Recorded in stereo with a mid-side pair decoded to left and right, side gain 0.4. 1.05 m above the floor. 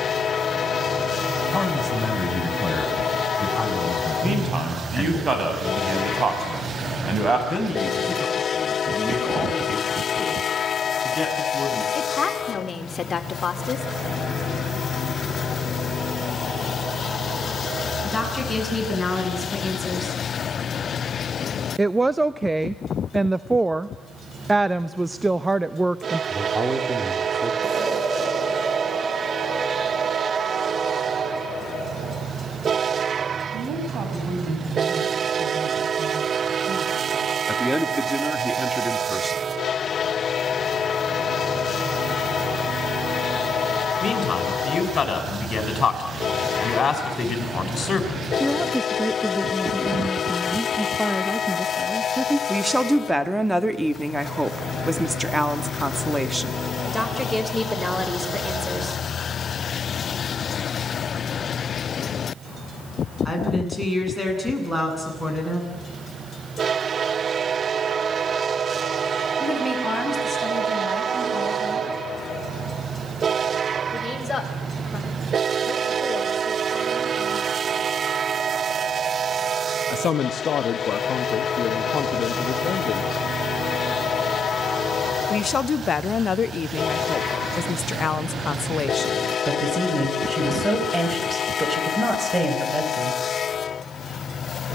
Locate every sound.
1.5 s a man speaking: 10° left, 6.5 m
4.2 s a man speaking: 40° right, 7.5 m
7.5 s a man speaking: 10° left, 8.5 m
11.9 s a woman speaking: 40° left, 3.5 m
18.0 s a woman speaking: 10° left, 9.5 m
21.8 s a woman speaking: 20° right, 0.8 m
26.3 s a man speaking: 30° right, 3 m
27.6 s an explosion: 50° right, 6 m
33.5 s a woman speaking: 65° right, 6.5 m
37.5 s a man speaking: 5° right, 2.5 m
44.0 s a man speaking: 45° left, 5.5 m
48.4 s a woman speaking: 5° right, 1.0 m
52.5 s a woman speaking: 10° right, 2 m
56.9 s a woman speaking: 5° left, 4 m
63.2 s a woman speaking: 5° right, 9 m
69.4 s a woman speaking: 15° left, 7 m
73.9 s a woman speaking: 20° left, 6 m
79.9 s a man speaking: 60° left, 1.2 m
85.3 s a woman speaking: 50° left, 0.9 m
89.5 s a woman speaking: 25° right, 7 m